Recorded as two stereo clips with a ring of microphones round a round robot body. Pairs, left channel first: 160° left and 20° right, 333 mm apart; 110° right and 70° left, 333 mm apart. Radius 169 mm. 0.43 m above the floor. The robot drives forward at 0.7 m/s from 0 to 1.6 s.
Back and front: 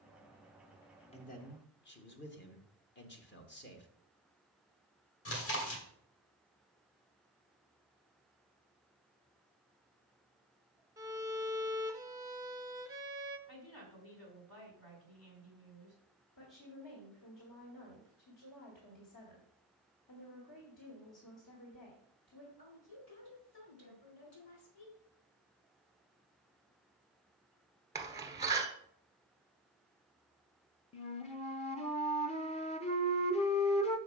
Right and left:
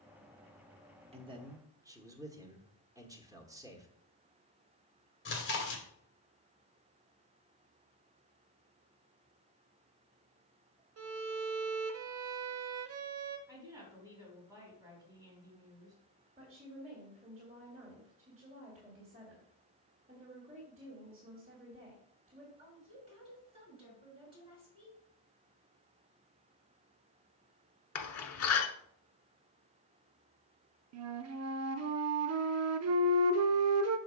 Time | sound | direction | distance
1.1 | a man speaking | 115° left | 1.1 m
5.2 | chewing | 165° right | 2 m
11.0 | a violin | 55° left | 0.8 m
13.5 | a woman speaking | 150° left | 4 m
16.4 | a woman speaking | 135° left | 2 m
22.6 | a woman speaking | 140° left | 5 m
27.9 | a door slam | 100° right | 1.2 m
30.9 | a flute | 90° left | 0.7 m